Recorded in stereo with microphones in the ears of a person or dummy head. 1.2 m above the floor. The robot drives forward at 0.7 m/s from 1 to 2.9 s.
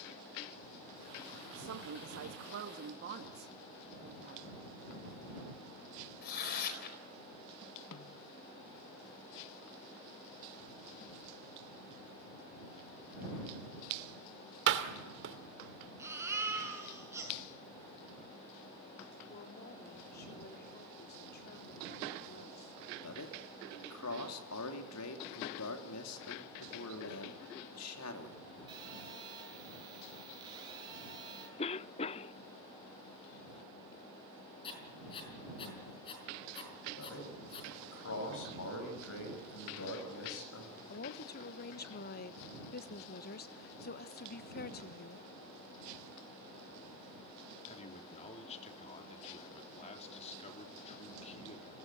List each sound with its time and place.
1.4 s a woman speaking: 85° right, 1.0 m; by 4.5 s 45° right (ahead or behind), 1.4 m
6.2 s tearing paper: 45° left (ahead or behind), 4.5 m
7.9 s a snare drum: 65° left (ahead or behind), 0.9 m
14.7 s a door slam: 65° right (ahead or behind), 2 m
16.0 s a baby crying: 10° right (ahead or behind), 6 m
19.3 s a woman speaking: 55° left (ahead or behind), 3.5 m
23.0 s a man speaking: 75° left (ahead or behind), 3 m
28.7 s a phone buzzing: 30° right (ahead or behind), 8.5 m
31.6 s a cough: 25° left (ahead or behind), 0.5 m
34.6 s writing: 25° left (ahead or behind), 5 m
37.0 s a man speaking: 75° left (ahead or behind), 6.5 m
40.9 s a woman speaking: 50° left (ahead or behind), 1.1 m
47.7 s a man speaking: 30° left (ahead or behind), 3 m